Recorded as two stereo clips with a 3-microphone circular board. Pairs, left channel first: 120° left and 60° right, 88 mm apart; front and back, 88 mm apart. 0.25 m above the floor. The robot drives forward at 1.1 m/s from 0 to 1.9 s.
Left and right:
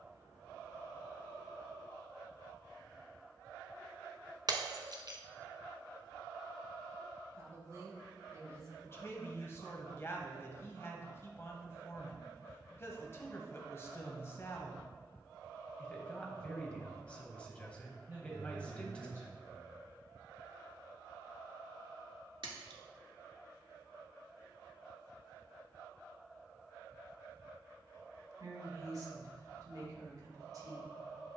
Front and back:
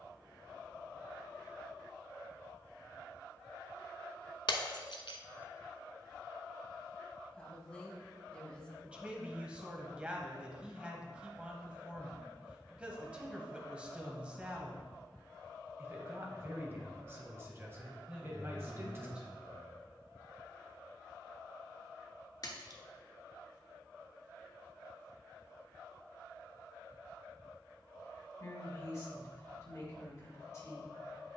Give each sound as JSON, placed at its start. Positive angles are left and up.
{"t": 4.5, "sound": "breaking glass", "azimuth_deg": -20, "distance_m": 0.6}
{"t": 7.3, "sound": "a woman speaking", "azimuth_deg": -65, "distance_m": 1.3}
{"t": 8.8, "sound": "a man speaking", "azimuth_deg": 115, "distance_m": 1.0}
{"t": 15.8, "sound": "a man speaking", "azimuth_deg": 180, "distance_m": 1.1}
{"t": 18.1, "sound": "a man speaking", "azimuth_deg": -110, "distance_m": 1.8}
{"t": 22.4, "sound": "a splash", "azimuth_deg": -40, "distance_m": 1.0}
{"t": 28.4, "sound": "a woman speaking", "azimuth_deg": -40, "distance_m": 2.5}